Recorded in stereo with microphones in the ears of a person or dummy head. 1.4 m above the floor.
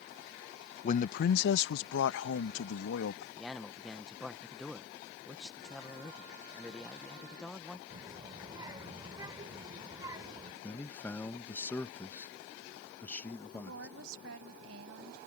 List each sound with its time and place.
0.8 s a man speaking: 45° left (ahead or behind); by 3.3 s 65° left (ahead or behind)
3.4 s a man speaking: centre (ahead or behind)
7.9 s a child speaking: 25° right (ahead or behind)
10.6 s a man speaking: 10° left (ahead or behind)
13.5 s a woman speaking: 90° right